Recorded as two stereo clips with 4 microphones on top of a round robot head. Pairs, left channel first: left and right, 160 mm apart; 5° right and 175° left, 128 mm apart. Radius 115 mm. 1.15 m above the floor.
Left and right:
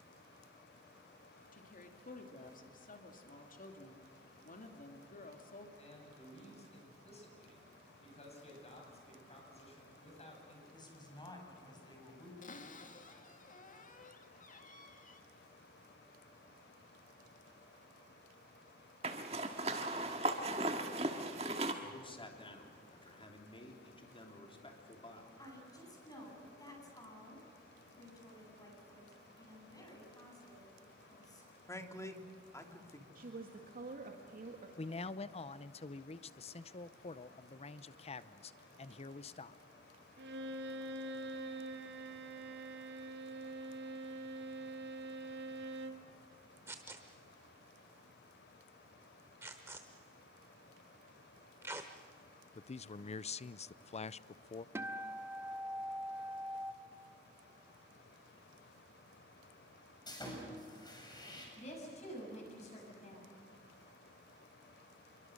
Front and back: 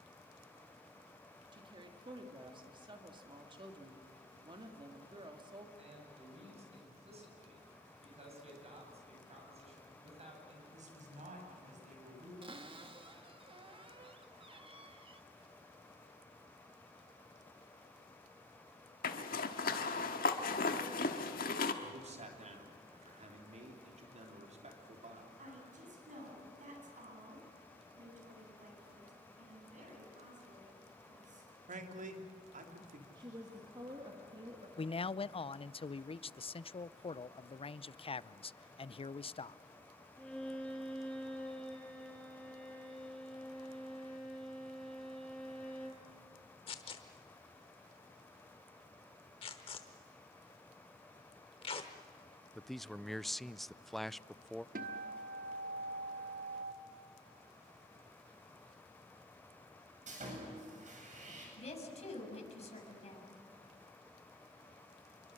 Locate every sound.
1.5 s a woman speaking: 125° left, 2.5 m
5.8 s a man speaking: 140° left, 9.5 m
10.7 s a woman speaking: 155° left, 7.5 m
12.4 s a cupboard door: 130° left, 1.9 m
19.0 s a zipper: 25° right, 1.3 m
21.8 s a man speaking: 145° left, 3.5 m
25.4 s a woman speaking: 155° left, 9.5 m
31.7 s a man speaking: 165° left, 3 m
33.1 s a woman speaking: 120° right, 1.9 m
34.8 s a man speaking: 40° left, 0.6 m
40.2 s a violin: 90° right, 1.3 m
46.7 s tearing paper: 20° right, 0.9 m
52.5 s a man speaking: 85° left, 0.5 m
54.8 s a guitar: 165° right, 1.0 m
60.1 s sawing: 155° left, 8 m
61.6 s a woman speaking: 30° left, 6.5 m